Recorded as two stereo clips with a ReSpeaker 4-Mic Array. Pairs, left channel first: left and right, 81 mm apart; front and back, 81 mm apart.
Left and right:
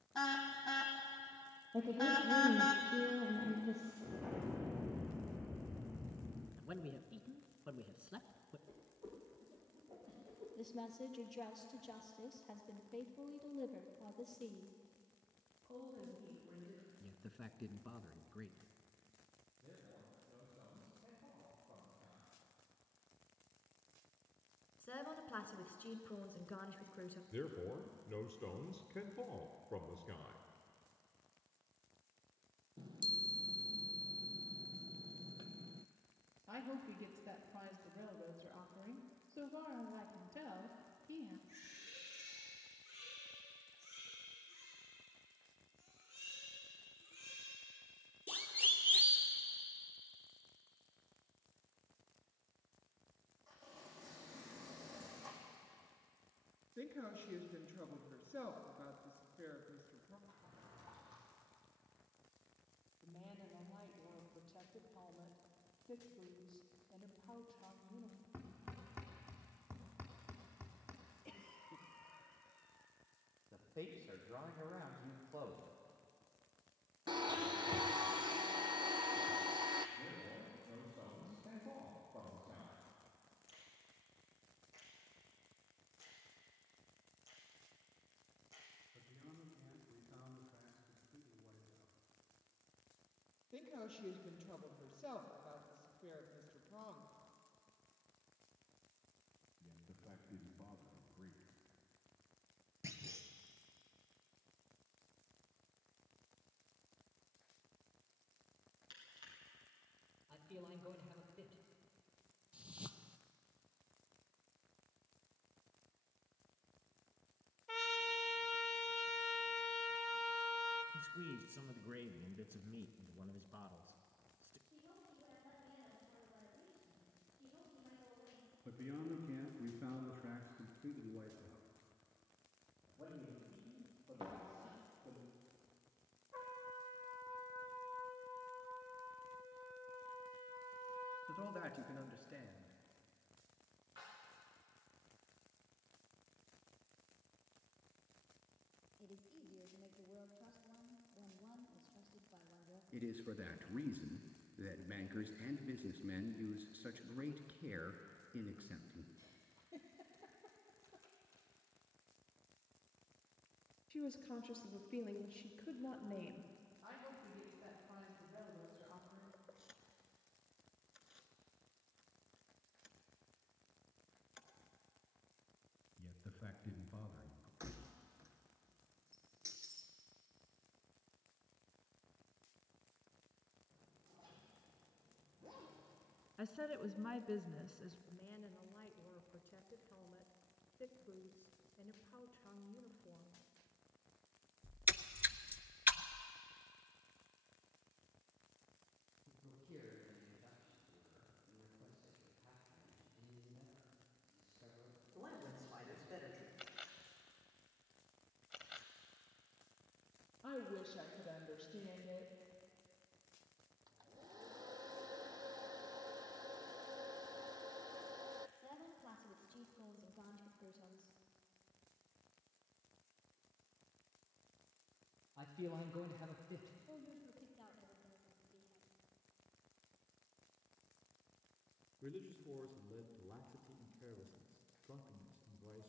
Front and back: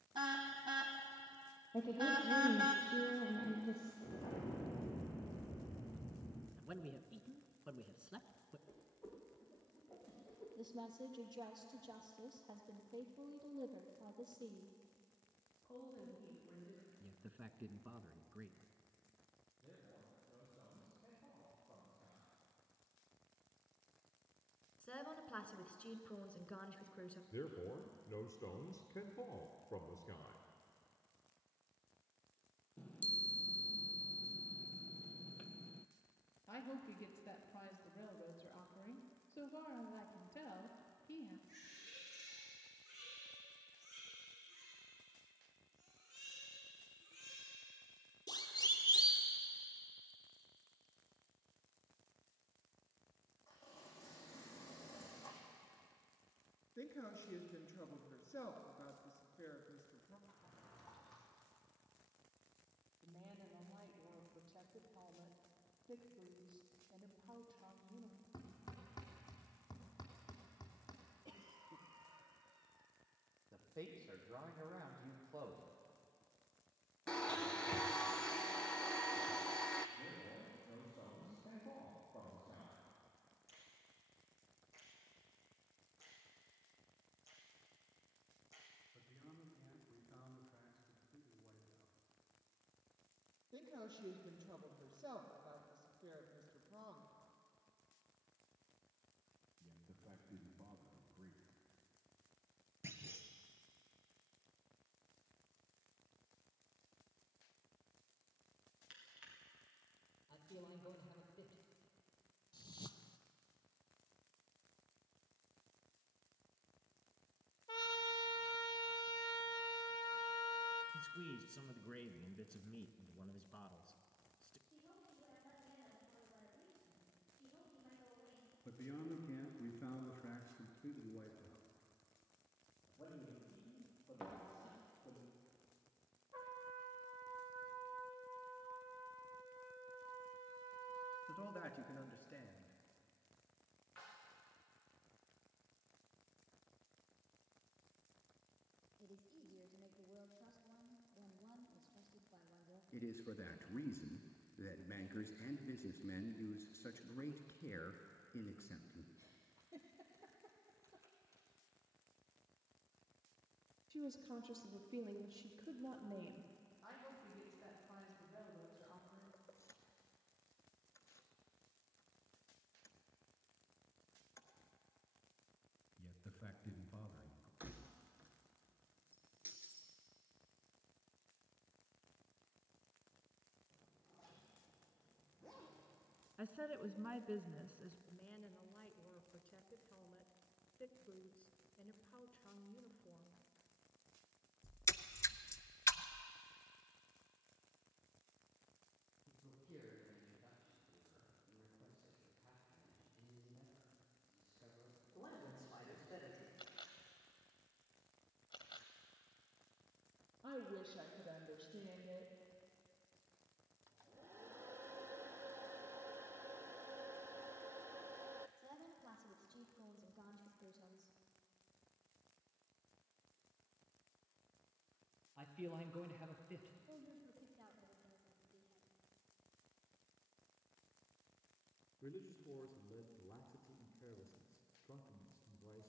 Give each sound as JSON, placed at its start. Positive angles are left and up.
{"t": 0.1, "sound": "a car horn", "azimuth_deg": 175, "distance_m": 3.0}
{"t": 1.7, "sound": "a woman speaking", "azimuth_deg": -55, "distance_m": 3.0}
{"t": 4.0, "sound": "an explosion", "azimuth_deg": -25, "distance_m": 8.5}
{"t": 6.6, "sound": "a man speaking", "azimuth_deg": -125, "distance_m": 1.1}
{"t": 8.7, "sound": "a whoosh", "azimuth_deg": -70, "distance_m": 6.5}
{"t": 10.6, "sound": "a woman speaking", "azimuth_deg": 180, "distance_m": 3.0}
{"t": 15.7, "sound": "a woman speaking", "azimuth_deg": -65, "distance_m": 8.5}
{"t": 17.0, "sound": "a man speaking", "azimuth_deg": 180, "distance_m": 1.1}
{"t": 19.6, "sound": "a man speaking", "azimuth_deg": -90, "distance_m": 6.0}
{"t": 24.8, "sound": "a woman speaking", "azimuth_deg": 55, "distance_m": 1.5}
{"t": 27.3, "sound": "a man speaking", "azimuth_deg": 5, "distance_m": 1.4}
{"t": 32.8, "sound": "a chime", "azimuth_deg": -70, "distance_m": 0.7}
{"t": 36.5, "sound": "a woman speaking", "azimuth_deg": -50, "distance_m": 2.5}
{"t": 41.5, "sound": "a bird", "azimuth_deg": -140, "distance_m": 7.5}
{"t": 48.3, "sound": "a siren", "azimuth_deg": -30, "distance_m": 2.5}
{"t": 53.5, "sound": "tearing paper", "azimuth_deg": -50, "distance_m": 6.0}
{"t": 56.8, "sound": "a woman speaking", "azimuth_deg": -40, "distance_m": 1.9}
{"t": 60.3, "sound": "a drawer", "azimuth_deg": -85, "distance_m": 7.0}
{"t": 63.0, "sound": "a woman speaking", "azimuth_deg": 180, "distance_m": 4.0}
{"t": 68.3, "sound": "hammering", "azimuth_deg": -35, "distance_m": 3.0}
{"t": 71.2, "sound": "a cough", "azimuth_deg": 170, "distance_m": 3.0}
{"t": 73.5, "sound": "a man speaking", "azimuth_deg": -140, "distance_m": 3.5}
{"t": 77.1, "sound": "a blender", "azimuth_deg": -80, "distance_m": 1.2}
{"t": 80.0, "sound": "a man speaking", "azimuth_deg": -50, "distance_m": 6.5}
{"t": 83.5, "sound": "a finger snap", "azimuth_deg": -130, "distance_m": 6.0}
{"t": 88.9, "sound": "a man speaking", "azimuth_deg": -95, "distance_m": 5.5}
{"t": 93.5, "sound": "a woman speaking", "azimuth_deg": -170, "distance_m": 3.0}
{"t": 99.6, "sound": "a man speaking", "azimuth_deg": -155, "distance_m": 4.0}
{"t": 102.8, "sound": "a clunk", "azimuth_deg": -130, "distance_m": 1.4}
{"t": 108.9, "sound": "crushing", "azimuth_deg": -105, "distance_m": 6.5}
{"t": 110.3, "sound": "a man speaking", "azimuth_deg": -25, "distance_m": 3.0}
{"t": 112.5, "sound": "a whoosh", "azimuth_deg": -15, "distance_m": 0.5}
{"t": 117.7, "sound": "a trumpet", "azimuth_deg": 0, "distance_m": 1.8}
{"t": 120.9, "sound": "a man speaking", "azimuth_deg": -65, "distance_m": 1.3}
{"t": 124.7, "sound": "a woman speaking", "azimuth_deg": -100, "distance_m": 10.0}
{"t": 128.7, "sound": "a man speaking", "azimuth_deg": -50, "distance_m": 2.0}
{"t": 132.9, "sound": "a man speaking", "azimuth_deg": -55, "distance_m": 6.5}
{"t": 134.2, "sound": "a thud", "azimuth_deg": -90, "distance_m": 6.5}
{"t": 136.3, "sound": "a trumpet", "azimuth_deg": -140, "distance_m": 5.0}
{"t": 141.3, "sound": "a man speaking", "azimuth_deg": -40, "distance_m": 1.8}
{"t": 143.9, "sound": "a splash", "azimuth_deg": -75, "distance_m": 9.5}
{"t": 149.0, "sound": "a woman speaking", "azimuth_deg": -165, "distance_m": 4.0}
{"t": 152.9, "sound": "a man speaking", "azimuth_deg": -30, "distance_m": 1.4}
{"t": 159.2, "sound": "a giggle", "azimuth_deg": -135, "distance_m": 2.5}
{"t": 163.9, "sound": "a woman speaking", "azimuth_deg": 165, "distance_m": 2.5}
{"t": 166.8, "sound": "a woman speaking", "azimuth_deg": -85, "distance_m": 7.5}
{"t": 169.3, "sound": "keys jangling", "azimuth_deg": -10, "distance_m": 1.2}
{"t": 176.0, "sound": "a man speaking", "azimuth_deg": 45, "distance_m": 1.7}
{"t": 177.6, "sound": "keys jangling", "azimuth_deg": -125, "distance_m": 1.3}
{"t": 183.7, "sound": "a zipper", "azimuth_deg": -85, "distance_m": 4.5}
{"t": 186.4, "sound": "a woman speaking", "azimuth_deg": -155, "distance_m": 1.1}
{"t": 188.1, "sound": "a woman speaking", "azimuth_deg": 60, "distance_m": 1.3}
{"t": 194.6, "sound": "a splash", "azimuth_deg": -30, "distance_m": 0.5}
{"t": 199.3, "sound": "a man speaking", "azimuth_deg": -105, "distance_m": 7.0}
{"t": 205.2, "sound": "a man speaking", "azimuth_deg": -45, "distance_m": 8.5}
{"t": 206.6, "sound": "a camera shutter", "azimuth_deg": -5, "distance_m": 1.9}
{"t": 210.4, "sound": "a woman speaking", "azimuth_deg": 175, "distance_m": 3.5}
{"t": 213.9, "sound": "a hair dryer", "azimuth_deg": -125, "distance_m": 0.6}
{"t": 218.6, "sound": "a woman speaking", "azimuth_deg": -155, "distance_m": 3.5}
{"t": 225.4, "sound": "a man speaking", "azimuth_deg": -105, "distance_m": 3.0}
{"t": 226.9, "sound": "a woman speaking", "azimuth_deg": -175, "distance_m": 4.0}
{"t": 232.0, "sound": "a man speaking", "azimuth_deg": -20, "distance_m": 2.0}